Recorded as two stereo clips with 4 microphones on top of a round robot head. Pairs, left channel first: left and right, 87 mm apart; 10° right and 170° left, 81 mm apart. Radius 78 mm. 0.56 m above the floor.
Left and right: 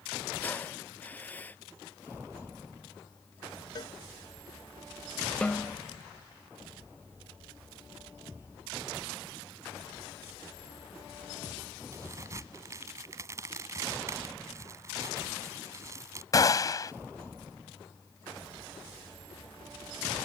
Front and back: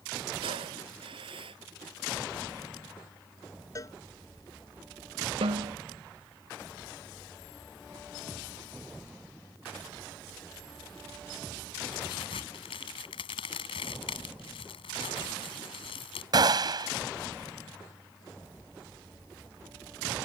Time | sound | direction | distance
0.4 | breathing | 160° left | ?
3.8 | a cowbell | 35° left | ?
5.4 | a snare drum | 170° left | ?
11.9 | a crack | 30° right | ?
16.3 | a gunshot | 135° left | ?